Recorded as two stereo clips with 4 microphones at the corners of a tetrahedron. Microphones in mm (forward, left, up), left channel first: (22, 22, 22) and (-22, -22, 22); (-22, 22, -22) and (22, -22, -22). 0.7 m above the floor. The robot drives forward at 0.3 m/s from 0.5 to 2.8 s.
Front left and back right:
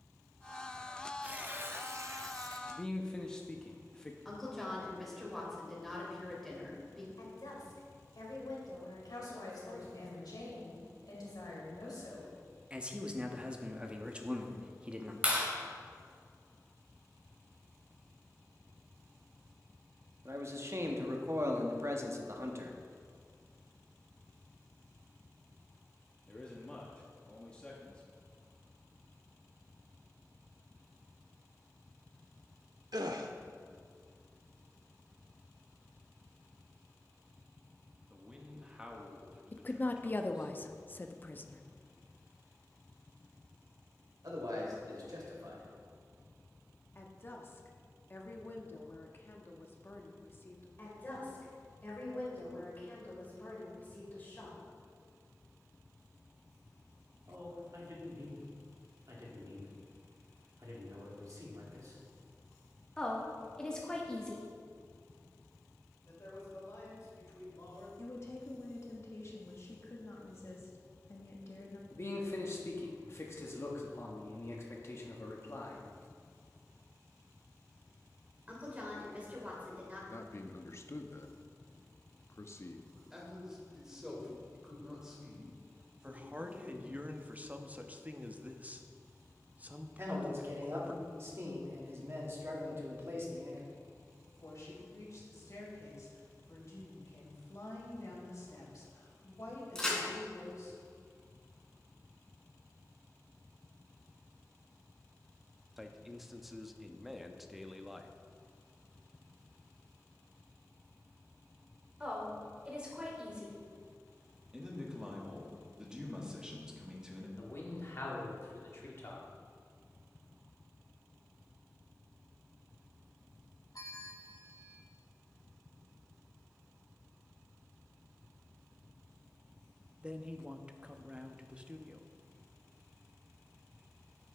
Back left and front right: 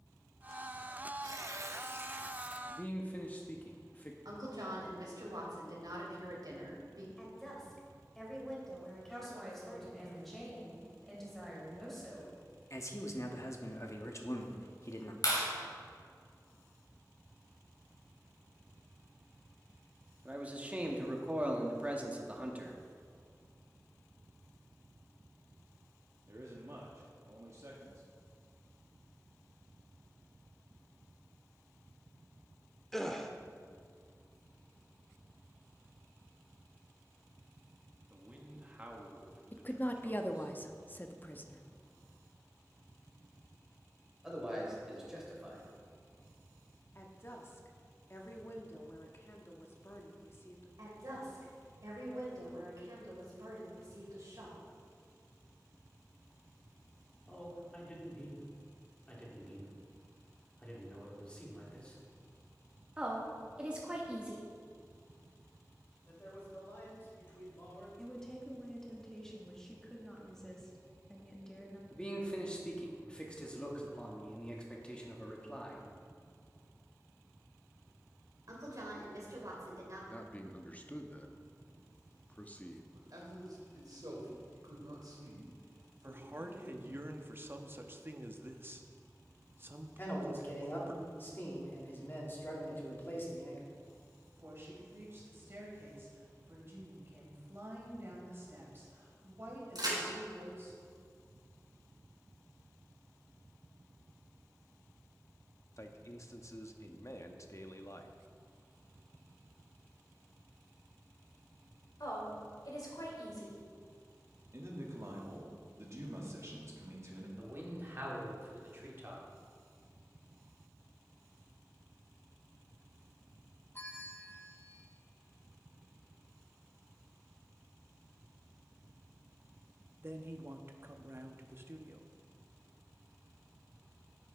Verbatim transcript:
Being finished speaking, Vic- Uncle John and Mister Watson did not appear at dinner. Be- at dusk, every window where housewives were to bend the chain and desired no so. As he was now the husband of a rich woman, he did not. I was ashamed to recoil in the presence of the hunter. There isn't much, only seconds. The wind howled. It could not be otherwise, said the prisoner. Otherwise, it is justified. At dusk, every window where a candle was burning received. At dusk, every window where a candle was burning received a shock. Oh, I didn't mean. I didn't mean. I didn't know it would seem like this. Oh, it is quite easy. That there was an alliance between Maude. You would take away a temptation which she could not resist, and yet dared not. Being finished speaking, he fixed his looks upon me in the expectation of a reply. Uncle John and Mister Watson did not. Not being understood then. Proceed. Athens itself could not see. Her heart had yearned for some such thing as this. Some Pendleton's getting up in steam and his men struggling to replace the victim. Before she reached the staircase, Virginia came flying down the steps, white as a rose. Cite instances in man's daily life. Oh, it is quite easy. In the Nikolai Hall, the Duma session was coming to an end. The wind howled through the treetop. Then he'd want to come round to the studio.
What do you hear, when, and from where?
1.2 s tearing paper: 70° right, 0.6 m; by 2.6 s 115° right, 0.6 m
2.7 s a man speaking: 105° left, 0.7 m; by 4.2 s 110° left, 0.7 m
4.2 s a woman speaking: 45° right, 2.5 m
7.2 s a woman speaking: 55° left, 2.5 m
9.1 s a woman speaking: 50° left, 3 m
12.7 s a man speaking: 155° left, 0.9 m
15.2 s a clap: 155° left, 2.5 m
20.2 s a man speaking: 110° right, 0.9 m
26.3 s a man speaking: 30° right, 0.9 m
32.9 s a gasp: 140° right, 0.7 m
38.1 s a man speaking: 80° right, 1.1 m
39.5 s a woman speaking: 90° left, 0.6 m
44.2 s a man speaking: 125° right, 2.5 m
47.0 s a woman speaking: 90° left, 1.0 m
50.8 s a woman speaking: 15° right, 3 m
57.3 s a man speaking: 155° right, 2 m
63.0 s a woman speaking: 15° right, 0.9 m
66.1 s a man speaking: 85° left, 3 m
68.0 s a woman speaking: 55° left, 1.2 m
71.9 s a man speaking: 65° left, 1.4 m
78.5 s a woman speaking: 70° right, 3 m
80.1 s a man speaking: 75° left, 0.7 m
82.9 s a man speaking: 55° right, 2.5 m
86.0 s a man speaking: 80° right, 0.7 m
90.0 s a man speaking: 175° right, 1.8 m
94.2 s a woman speaking: 5° left, 3 m
99.8 s a crack: 40° right, 3 m
105.8 s a man speaking: 140° left, 0.7 m
112.0 s a woman speaking: 150° left, 2.5 m
114.5 s a man speaking: 65° right, 1.6 m
117.4 s a man speaking: straight ahead, 1.9 m
123.7 s a bell: 75° left, 1.2 m
130.0 s a man speaking: 70° right, 0.7 m